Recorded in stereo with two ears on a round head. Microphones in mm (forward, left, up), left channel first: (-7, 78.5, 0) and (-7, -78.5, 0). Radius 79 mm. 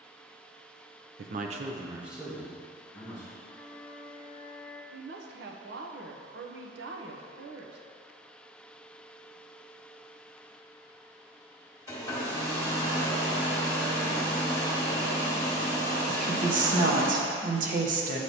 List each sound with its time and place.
1.2 s a man speaking: 55° right (ahead or behind), 0.6 m; by 3.4 s 15° left (ahead or behind), 1.9 m
3.5 s a flute: 15° left (ahead or behind), 1.1 m
4.9 s a woman speaking: 70° right (ahead or behind), 0.7 m
11.9 s a hair dryer: 20° left (ahead or behind), 1.5 m
16.1 s a woman speaking: 50° right (ahead or behind), 0.9 m